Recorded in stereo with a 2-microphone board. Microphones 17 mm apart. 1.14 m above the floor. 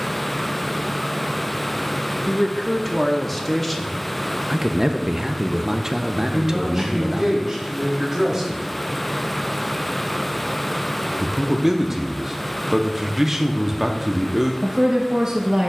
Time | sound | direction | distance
2.3 | a man speaking | 15° left (ahead or behind) | 0.8 m
4.5 | a man speaking | 30° right (ahead or behind) | 0.6 m
6.3 | a man speaking | 20° right (ahead or behind) | 3 m
11.2 | a man speaking | 15° right (ahead or behind) | 0.7 m
14.6 | a woman speaking | 40° right (ahead or behind) | 0.8 m